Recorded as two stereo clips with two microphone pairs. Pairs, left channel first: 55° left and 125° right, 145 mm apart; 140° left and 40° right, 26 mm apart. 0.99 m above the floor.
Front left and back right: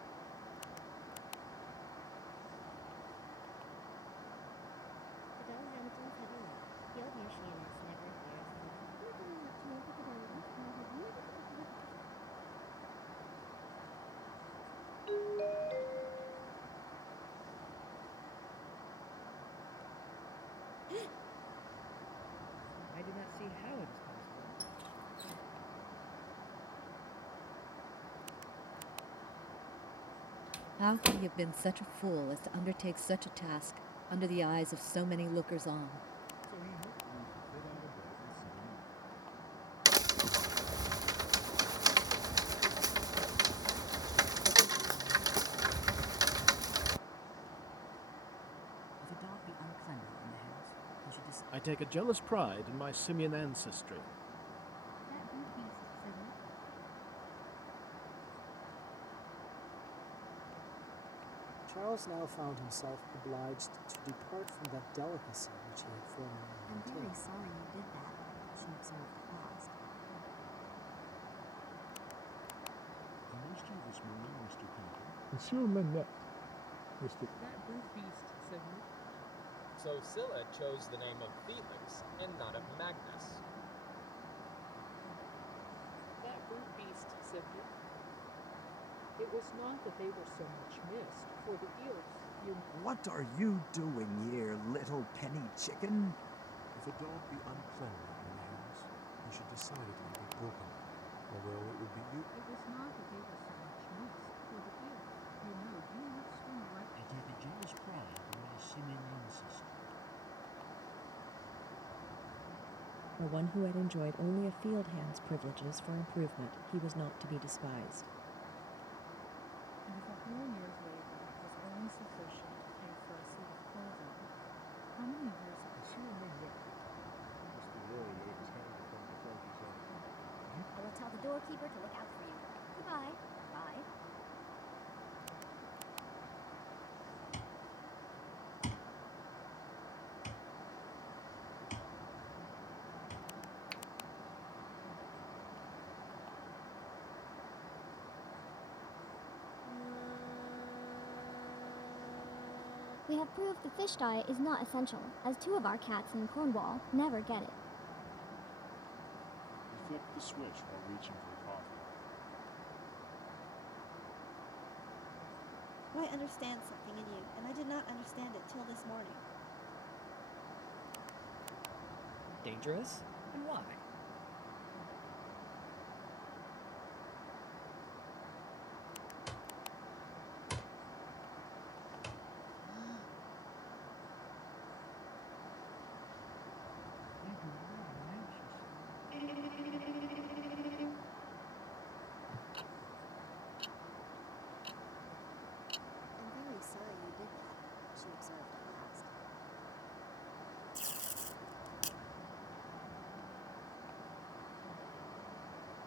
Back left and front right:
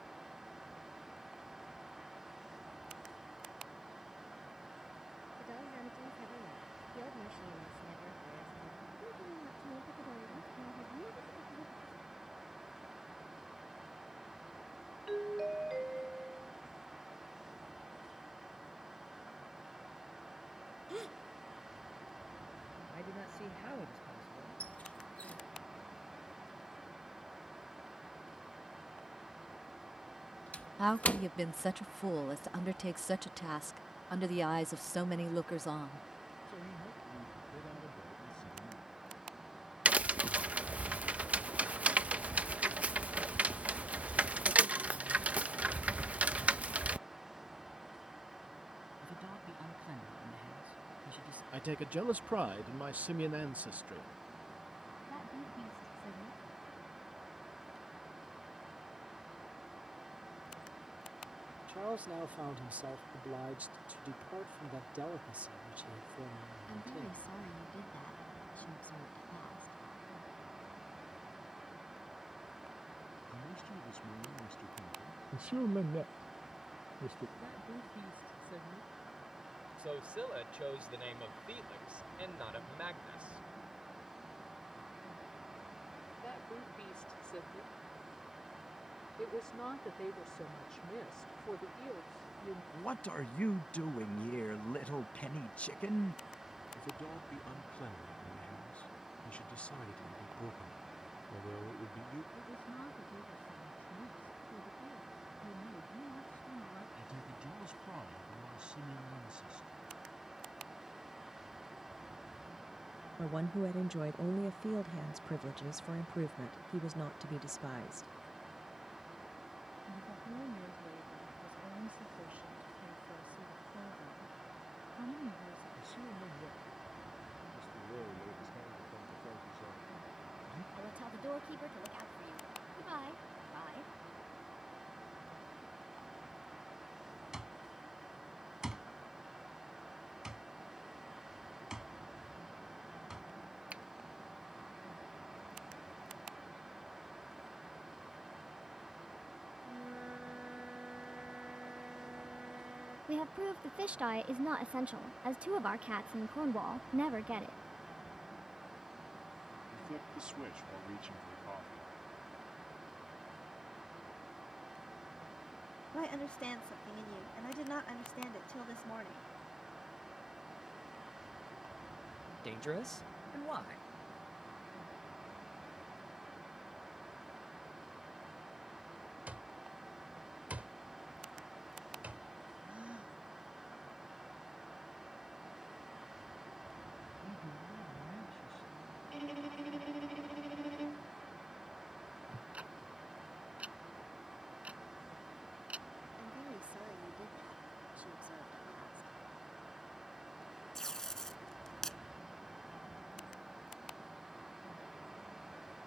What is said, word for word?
The dog runs in suddenly. The old Martianist never hears him. I do not see how it is possible. How could he have been such a fool as to undertake such a task under the eyes of so many lookers-on? I take a jealous pride in my simian ancestry. Charles now found himself obliged to depart from that delicacy which he had formerly maintained. I'm very sorry you did that, she observed at last. I missed you this morning, Mister Pinker. Monsieur Manette, Mister That Bluefeast segment. So Scylla chose the name of Felix and not of Magnus. That brute beast said it. It was not that they were so much missed, for the eels. You... What are you doing here, little penny chicken? If a dog be uncleanly in the house, he should decidedly be broken. Although it would be you. It was not that they were so much missed, for the eels. You know, you must stand right. I take a jealous pride in my simian ancestry. For one who had enjoyed only a field hand's privileges for improvement, he was not to be despised. And if a whole year's labor was only sufficient to pay for a suit of clothing, how many years of the shoe would you? Mister Roy laid his hand upon the Frankie's arm. I will tell the doorkeeper to look out for you. Goodbye. Bye. We have proved the fish diet is not essential, as two of our cats in Cornwall never get it. He flipped the switch while reaching for coffee. I understand something in you, and I did not understand it till this morning. Dangerous? And why?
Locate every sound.
5.4 s a woman speaking: 15° left
8.9 s a woman speaking: 140° right
15.1 s a doorbell: 40° left
20.9 s a gasp: 115° right
22.9 s a man speaking: 30° left
24.6 s a squeak: 155° left
30.8 s a woman speaking: 130° right
36.5 s a man speaking: 80° left
39.9 s a crack: 55° right
49.0 s a man speaking: 15° right
51.5 s a man speaking: 45° right
55.1 s a woman speaking: 60° left
61.7 s a man speaking: 55° right
66.7 s a woman speaking: 160° left
73.3 s a man speaking: 90° left
75.3 s a man speaking: 55° right
77.4 s a woman speaking: 40° right
79.8 s a man speaking: 5° right
86.2 s a woman speaking: 90° left
89.2 s a woman speaking: 155° right
92.7 s a man speaking: 120° left
96.8 s a man speaking: 170° left
102.3 s a woman speaking: 145° left
107.0 s a man speaking: 90° right
113.2 s a woman speaking: 115° right
119.9 s a woman speaking: 50° right
125.8 s a man speaking: 130° right
130.8 s a woman speaking: 15° right
137.3 s an alarm clock: 25° left
143.7 s a finger snap: 25° right
149.6 s a flute: straight ahead
153.1 s a woman speaking: 5° right
159.7 s a man speaking: 10° left
165.9 s a woman speaking: 100° left
172.4 s a man speaking: 150° right
179.3 s an alarm clock: 35° right
182.6 s a gasp: 5° right
187.2 s a man speaking: 60° left
189.1 s a violin: 50° left
192.3 s ticking: 70° right
196.2 s a woman speaking: 55° right
200.8 s tape being pulled: 70° left